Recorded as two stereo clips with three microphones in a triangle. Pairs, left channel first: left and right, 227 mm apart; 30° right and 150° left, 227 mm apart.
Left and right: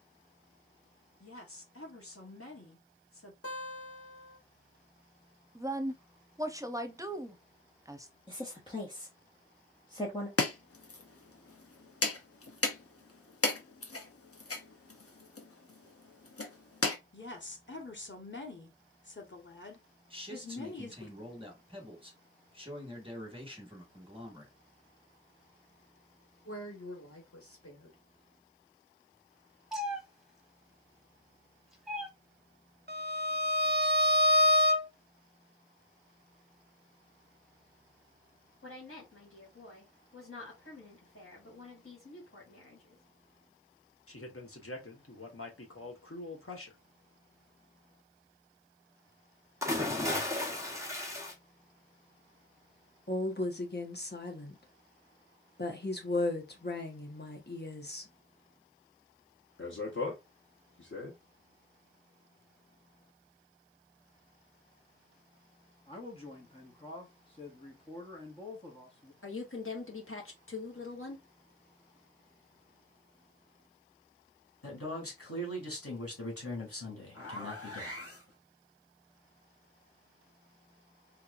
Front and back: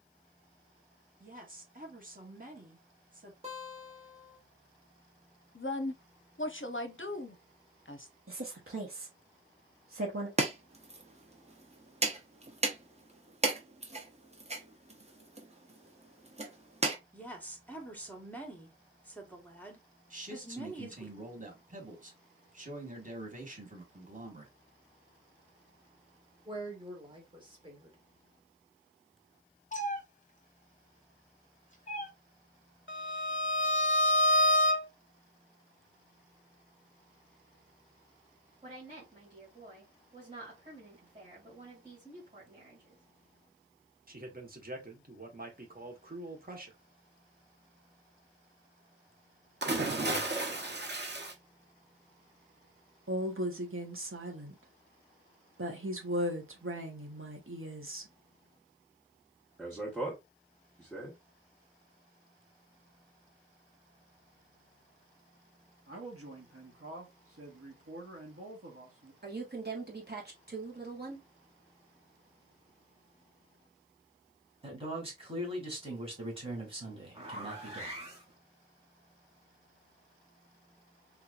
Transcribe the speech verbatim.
Yes, ever so many, said... Then what shall I do? asked... Is this the place? Said one... Yes, ever so many, said the lad. Schists may contain rolled-out pebbles, showing their derivation from a conglomerate. Where your life was spared. What I meant, my dear boy, was not a permanent affair, but one of these Newport marriages. She had been subjected to what might be called cruel pressure. All was again silent, but his words rang in my ears. As I thought, he said. I will join Pencroft, said the reporter, and both of us. Are you condemned to be patched too, little one? That dogs clearly distinguish the return of Sunday cannot be done.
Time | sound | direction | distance
1.2 | a woman speaking | 100° left | 1.6 m
3.4 | a guitar | 90° left | 1.7 m
5.5 | a woman speaking | 15° right | 0.6 m
8.3 | a woman speaking | 160° left | 1.1 m
10.4 | chopping | 90° left | 0.8 m
17.1 | a woman speaking | 50° left | 1.1 m
20.1 | a man speaking | 155° right | 1.2 m
26.4 | a woman speaking | 80° left | 1.5 m
29.7 | a cat meowing | 5° right | 0.8 m
32.9 | a violin | 55° right | 0.5 m
38.6 | a woman speaking | 95° left | 2 m
44.1 | a man speaking | 105° left | 1.2 m
49.6 | a splash | 165° right | 0.9 m
53.1 | a woman speaking | 130° left | 1.1 m
59.6 | a man speaking | 60° left | 1.0 m
65.9 | a man speaking | 155° left | 1.3 m
69.2 | a woman speaking | 110° left | 1.5 m
74.6 | a man speaking | 85° left | 1.9 m
77.1 | a zipper | 90° left | 1.9 m